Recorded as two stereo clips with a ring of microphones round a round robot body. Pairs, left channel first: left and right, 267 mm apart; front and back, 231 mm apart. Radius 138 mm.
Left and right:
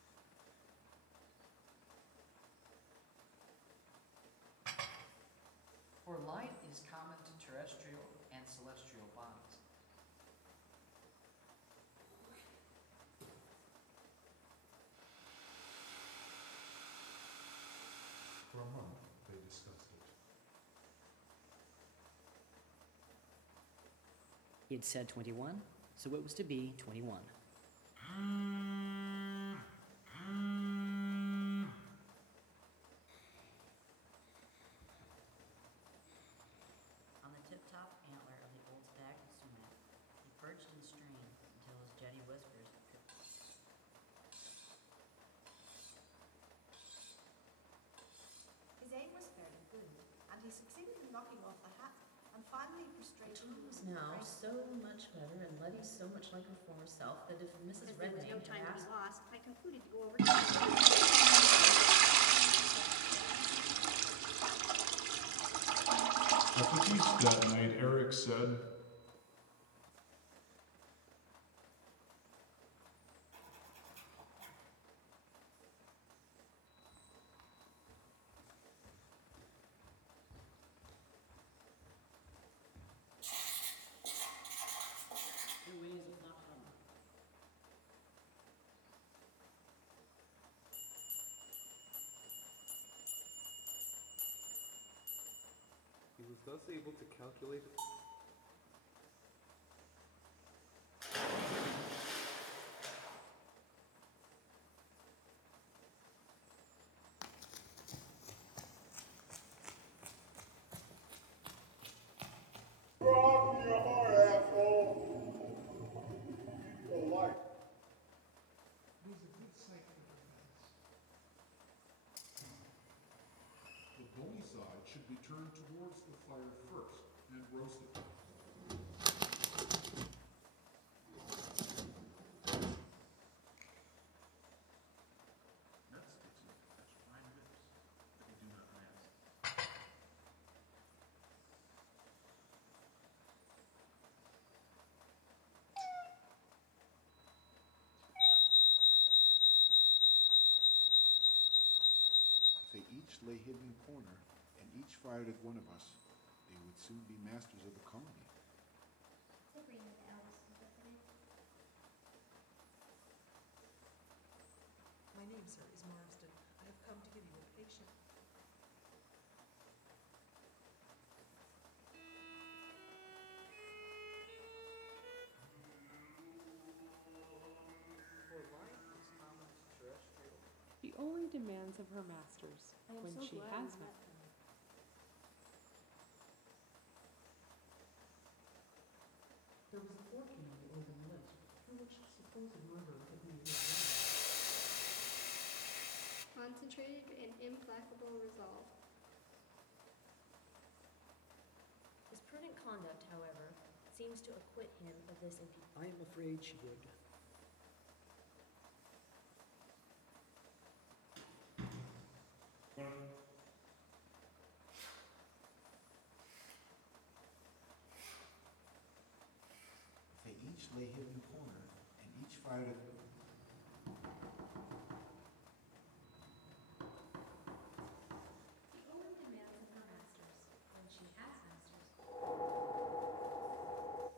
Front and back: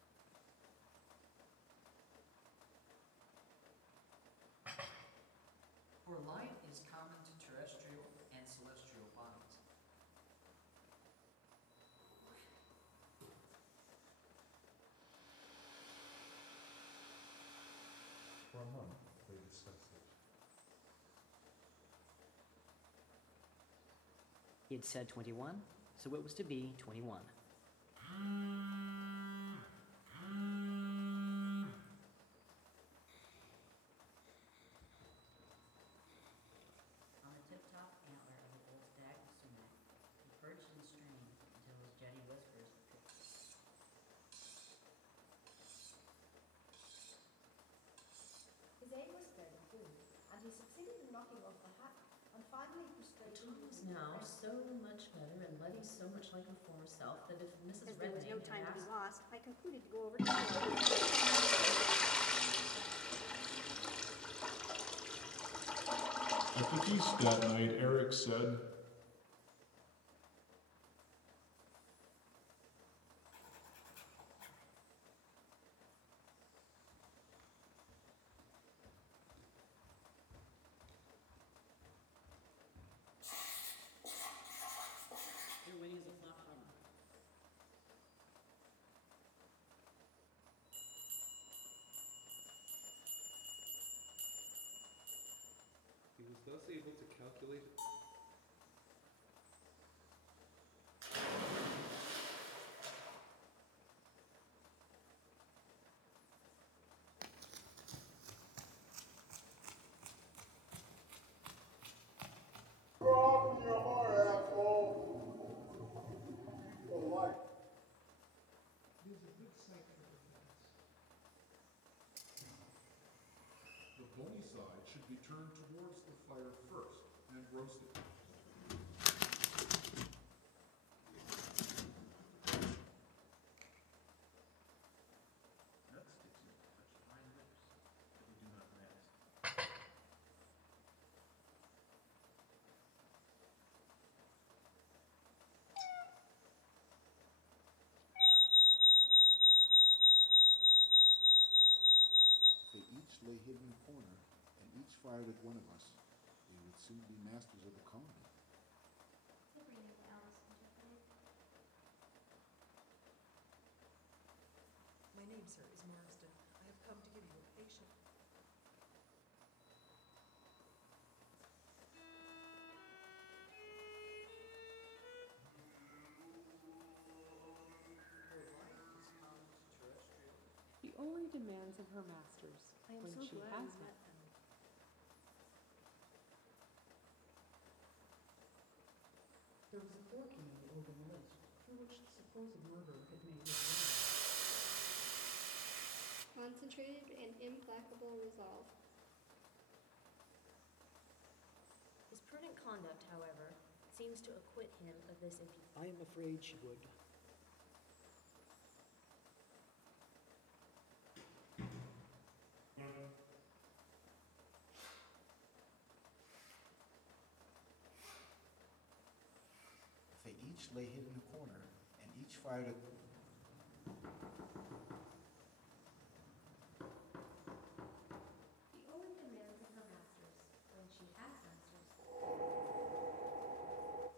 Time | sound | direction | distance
4.7 | dishes clattering | 95° right | 1.6 m
6.1 | a man speaking | 175° right | 4 m
12.0 | throat clearing | 150° right | 5 m
14.9 | a hair dryer | 105° right | 3 m
18.5 | a man speaking | 80° right | 2.5 m
24.7 | a man speaking | 80° right | 0.8 m
28.0 | a phone buzzing | 175° left | 3 m
33.1 | whispering | 35° left | 4 m
37.2 | a man speaking | 130° right | 2.5 m
43.1 | cutlery clinking | 175° right | 2.5 m
48.8 | a woman speaking | 70° right | 2.5 m
53.2 | a woman speaking | 45° right | 3 m
57.9 | a woman speaking | 75° left | 1.7 m
60.2 | a toilet flushing | 85° right | 0.8 m
66.5 | a man speaking | 65° left | 3.5 m
73.3 | a zipper | 25° right | 4 m
76.9 | footsteps | 120° right | 3.5 m
83.2 | writing | 80° right | 4.5 m
85.7 | a man speaking | 40° left | 7.5 m
90.7 | a bell | 170° left | 7.5 m
96.2 | a man speaking | 165° left | 1.6 m
97.8 | a bell | 55° right | 3 m
101.0 | a splash | straight behind | 8 m
107.2 | running footsteps | 130° left | 1.5 m
113.0 | a shout | 120° right | 1.2 m
119.0 | a man speaking | 55° right | 7 m
122.2 | a hiss | 140° left | 10 m
124.0 | a man speaking | 145° left | 4 m
128.0 | a cupboard door | 15° right | 0.5 m
133.6 | a finger snap | 170° left | 3 m
135.9 | a man speaking | 50° right | 7 m
139.4 | dishes clattering | 95° left | 1.2 m
145.8 | a cat meowing | straight ahead | 1.2 m
148.2 | a fire alarm | 75° left | 1.7 m
152.6 | a man speaking | 170° right | 1.1 m
159.5 | a woman speaking | 150° right | 3 m
165.1 | a woman speaking | 140° left | 2.0 m
171.9 | a violin | 40° right | 2 m
175.4 | singing | 150° right | 7 m
178.3 | a man speaking | 5° right | 1.9 m
180.8 | a woman speaking | 135° right | 0.7 m
182.9 | a woman speaking | 25° left | 1.1 m
189.7 | a woman speaking | 135° left | 2.5 m
193.4 | a hiss | 150° left | 0.9 m
196.3 | a woman speaking | 130° left | 1.7 m
202.1 | a woman speaking | 40° left | 1.7 m
205.8 | a man speaking | 55° left | 1.2 m
211.2 | a rattle | 65° right | 3.5 m
212.8 | a bicycle bell | 175° right | 8 m
214.7 | keys jangling | 115° right | 7 m
220.1 | a man speaking | 90° left | 3.5 m
222.9 | knocking | 85° right | 3.5 m
228.7 | a woman speaking | 85° right | 7 m
232.0 | a whoosh | 155° left | 0.7 m